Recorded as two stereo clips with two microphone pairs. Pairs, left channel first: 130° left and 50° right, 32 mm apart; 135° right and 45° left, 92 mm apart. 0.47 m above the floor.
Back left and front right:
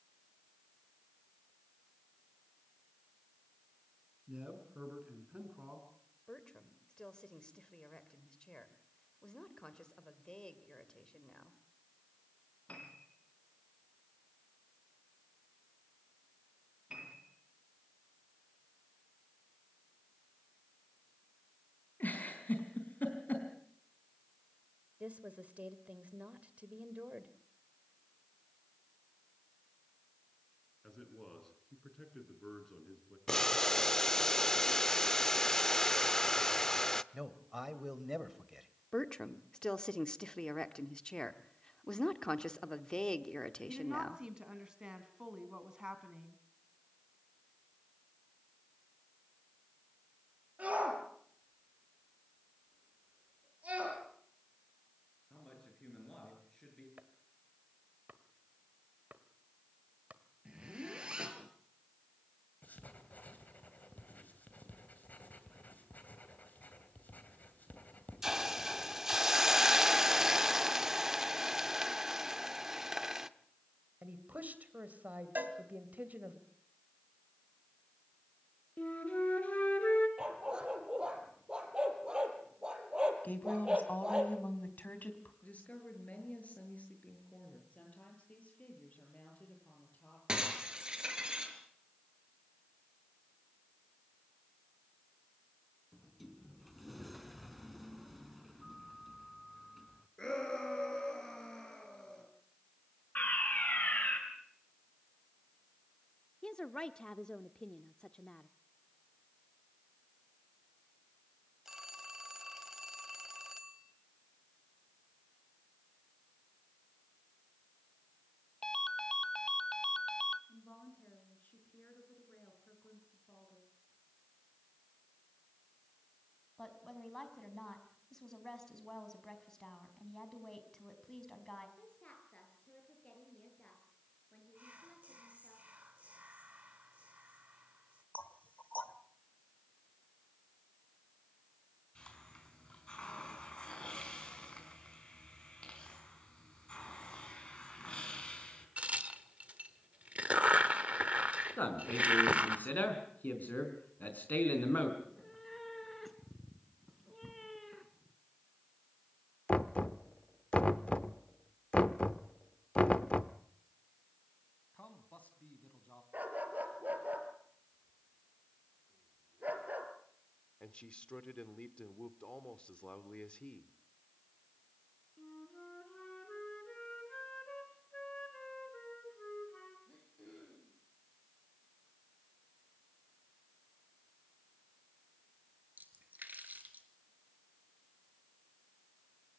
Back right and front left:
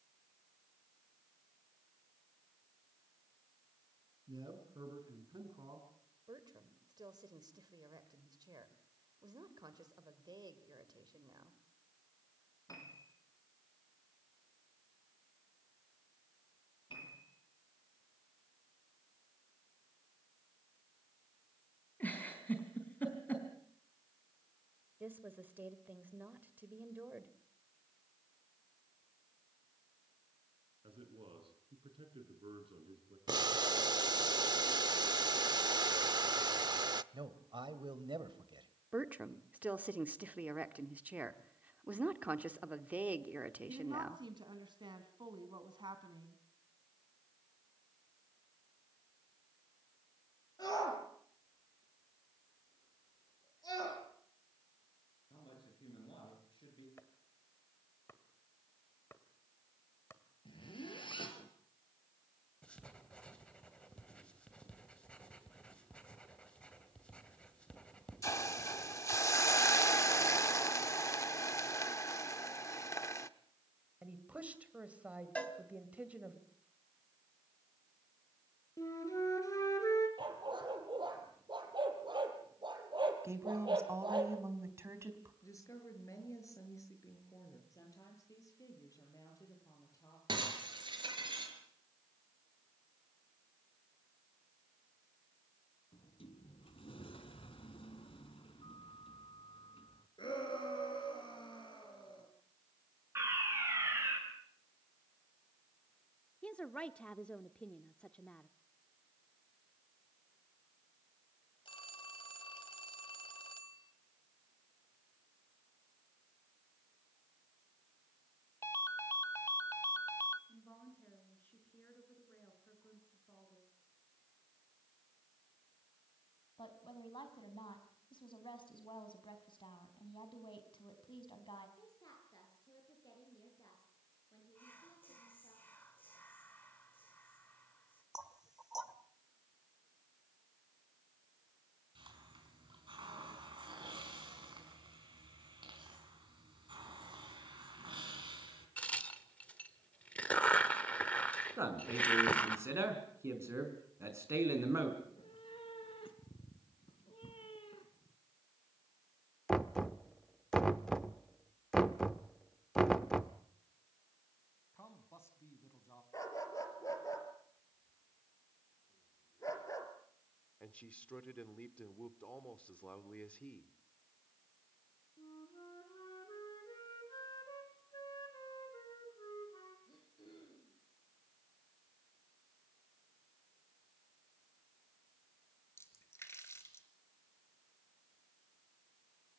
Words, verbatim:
Yep, Herbert and Pencroft. Bertram, still sitting stiffly erect in his chair, was not conscious of a vague irritation now. This was a state of things not to be endured. As it was, he protected the birds on his wicket. No, I will never forget it. Bertram, still sitting stiffly erect in his chair, was not conscious of a vague irritation now. He did not seem to understand fully what was happening. How much of human life should be... And he pushed her aside with the intention of... Gabriel was already among the turgid... discovered many a sunny sleeping corner. Sometimes these figures are mounted upon the top... He has a right to have his own opinion on such a matter. Involuntarily, she peered over the rail for a glimpse of Balder. But whether he liked it or not, this was a rest as well as a breakfast hour, and he had to wait till it pleased our guide. He sat thus till it was getting near dusk, when he recollected himself. Some people consider, he observed, that stale in the moat. Come, Busby, little Jock. And she strutted and leaped and whooped almost as loudly as he.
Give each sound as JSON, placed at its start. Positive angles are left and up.
{"t": 4.3, "sound": "a man speaking", "azimuth_deg": 10, "distance_m": 5.5}
{"t": 6.3, "sound": "a woman speaking", "azimuth_deg": 70, "distance_m": 2.5}
{"t": 12.7, "sound": "a piano", "azimuth_deg": 175, "distance_m": 5.5}
{"t": 16.9, "sound": "a piano", "azimuth_deg": -115, "distance_m": 9.5}
{"t": 22.0, "sound": "a giggle", "azimuth_deg": 155, "distance_m": 4.0}
{"t": 25.0, "sound": "a woman speaking", "azimuth_deg": -20, "distance_m": 1.8}
{"t": 30.8, "sound": "a man speaking", "azimuth_deg": 55, "distance_m": 6.5}
{"t": 33.3, "sound": "boiling", "azimuth_deg": 60, "distance_m": 0.7}
{"t": 37.1, "sound": "a man speaking", "azimuth_deg": 30, "distance_m": 2.5}
{"t": 38.9, "sound": "a woman speaking", "azimuth_deg": 95, "distance_m": 1.3}
{"t": 43.7, "sound": "a woman speaking", "azimuth_deg": 15, "distance_m": 3.5}
{"t": 50.6, "sound": "a shout", "azimuth_deg": -95, "distance_m": 8.5}
{"t": 55.3, "sound": "a man speaking", "azimuth_deg": -160, "distance_m": 9.5}
{"t": 57.0, "sound": "chopping", "azimuth_deg": -75, "distance_m": 1.8}
{"t": 60.5, "sound": "a zipper", "azimuth_deg": -110, "distance_m": 3.0}
{"t": 62.6, "sound": "writing", "azimuth_deg": 145, "distance_m": 3.0}
{"t": 68.2, "sound": "a hiss", "azimuth_deg": -115, "distance_m": 0.9}
{"t": 74.0, "sound": "a woman speaking", "azimuth_deg": -30, "distance_m": 3.0}
{"t": 75.3, "sound": "a cowbell", "azimuth_deg": -60, "distance_m": 3.0}
{"t": 78.8, "sound": "a flute", "azimuth_deg": 170, "distance_m": 3.5}
{"t": 80.2, "sound": "a dog barking", "azimuth_deg": 10, "distance_m": 4.5}
{"t": 83.2, "sound": "a woman speaking", "azimuth_deg": 105, "distance_m": 4.0}
{"t": 85.4, "sound": "a woman speaking", "azimuth_deg": 170, "distance_m": 7.0}
{"t": 87.7, "sound": "a woman speaking", "azimuth_deg": 175, "distance_m": 9.5}
{"t": 90.3, "sound": "breaking glass", "azimuth_deg": 15, "distance_m": 5.0}
{"t": 95.9, "sound": "a sliding door", "azimuth_deg": -140, "distance_m": 1.7}
{"t": 100.2, "sound": "a shout", "azimuth_deg": -160, "distance_m": 8.5}
{"t": 103.2, "sound": "a fire alarm", "azimuth_deg": 105, "distance_m": 9.0}
{"t": 106.4, "sound": "a woman speaking", "azimuth_deg": 160, "distance_m": 0.8}
{"t": 111.7, "sound": "a phone ringing", "azimuth_deg": -125, "distance_m": 1.7}
{"t": 118.6, "sound": "a ringtone", "azimuth_deg": -175, "distance_m": 0.7}
{"t": 120.5, "sound": "a woman speaking", "azimuth_deg": 155, "distance_m": 7.5}
{"t": 126.6, "sound": "a woman speaking", "azimuth_deg": -160, "distance_m": 4.0}
{"t": 131.8, "sound": "a woman speaking", "azimuth_deg": 180, "distance_m": 9.5}
{"t": 134.6, "sound": "whispering", "azimuth_deg": -70, "distance_m": 1.2}
{"t": 138.1, "sound": "knocking", "azimuth_deg": 125, "distance_m": 1.7}
{"t": 141.9, "sound": "a hiss", "azimuth_deg": 70, "distance_m": 5.5}
{"t": 148.8, "sound": "a crack", "azimuth_deg": -65, "distance_m": 1.6}
{"t": 151.6, "sound": "a man speaking", "azimuth_deg": 105, "distance_m": 5.0}
{"t": 155.0, "sound": "a cat meowing", "azimuth_deg": -145, "distance_m": 2.0}
{"t": 159.5, "sound": "knocking", "azimuth_deg": 145, "distance_m": 0.8}
{"t": 164.7, "sound": "a man speaking", "azimuth_deg": 165, "distance_m": 3.5}
{"t": 166.1, "sound": "a dog barking", "azimuth_deg": -80, "distance_m": 4.0}
{"t": 170.6, "sound": "a man speaking", "azimuth_deg": 155, "distance_m": 1.3}
{"t": 175.2, "sound": "a flute", "azimuth_deg": -170, "distance_m": 3.5}
{"t": 179.9, "sound": "throat clearing", "azimuth_deg": -170, "distance_m": 9.0}
{"t": 185.8, "sound": "a splash", "azimuth_deg": -75, "distance_m": 3.0}